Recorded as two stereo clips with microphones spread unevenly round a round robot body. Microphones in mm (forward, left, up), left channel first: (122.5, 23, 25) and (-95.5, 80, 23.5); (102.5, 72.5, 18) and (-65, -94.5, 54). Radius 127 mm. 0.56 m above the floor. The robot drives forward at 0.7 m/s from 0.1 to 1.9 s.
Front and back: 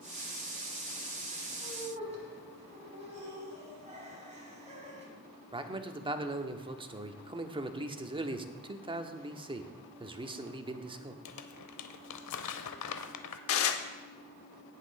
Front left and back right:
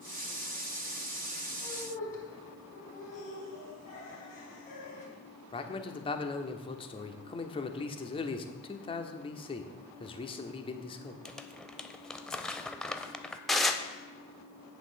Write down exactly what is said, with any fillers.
Fragment of the Babylonian folk story, coming from at least as early as two thousand B C, has recently been discovered.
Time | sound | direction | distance
1.6 | laughter | 100° left | 5.5 m
5.5 | a man speaking | 100° left | 1.1 m
11.2 | crumpling | 45° right | 0.7 m
13.5 | dishes clattering | 40° right | 0.8 m